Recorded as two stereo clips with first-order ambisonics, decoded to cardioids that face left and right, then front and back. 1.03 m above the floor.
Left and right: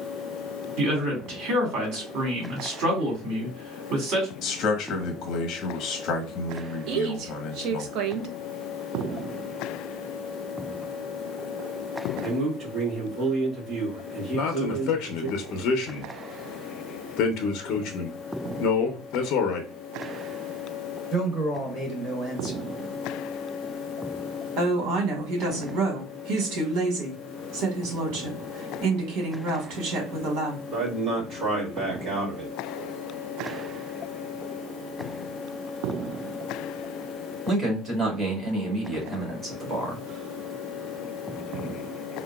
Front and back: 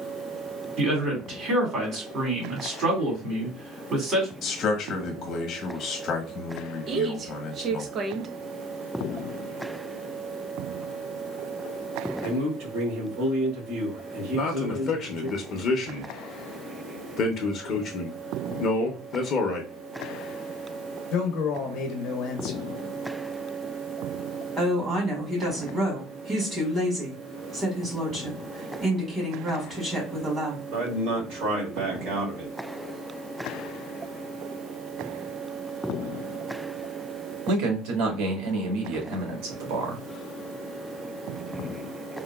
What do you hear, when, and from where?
0.8 s a man speaking: 125° right, 1.9 m
4.4 s a man speaking: 40° left, 0.9 m
6.9 s a woman speaking: 120° right, 0.6 m
12.2 s a man speaking: 155° right, 2.0 m
14.3 s a man speaking: 50° left, 0.5 m
21.1 s a man speaking: 20° right, 0.9 m
24.6 s a woman speaking: 110° right, 1.5 m
30.7 s a man speaking: 160° right, 2 m
37.5 s a man speaking: 160° right, 1.6 m